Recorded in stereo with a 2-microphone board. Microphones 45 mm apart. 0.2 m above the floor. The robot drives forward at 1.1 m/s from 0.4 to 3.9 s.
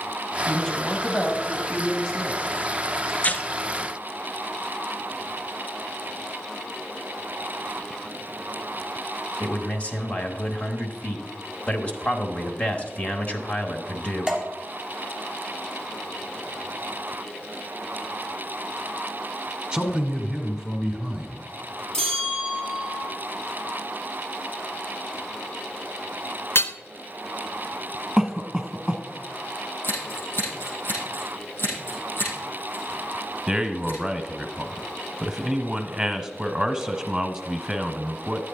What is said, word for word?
You just walk about for a few minutes now. It would miss him by a good hundred feet, but it was probably the best the amateur pilot could do. Something hit him from behind. There you are right, he replied. But if anyone asks where are such models to be found and of what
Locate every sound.
0.5 s a man speaking: 10° left (ahead or behind), 1.3 m; by 2.5 s 5° left (ahead or behind), 2 m
3.1 s tearing paper: 30° left (ahead or behind), 0.7 m; by 3.4 s 45° left (ahead or behind), 0.5 m
9.4 s a man speaking: 25° left (ahead or behind), 1.3 m
14.3 s dripping: 10° right (ahead or behind), 1.9 m
19.7 s a man speaking: 25° right (ahead or behind), 1.7 m
21.9 s a bell: 10° left (ahead or behind), 5 m
26.6 s hammering: 65° left (ahead or behind), 0.7 m
28.2 s a cough: 20° right (ahead or behind), 1.4 m
29.8 s scissors: 70° left (ahead or behind), 6 m
33.5 s a man speaking: 20° right (ahead or behind), 1.2 m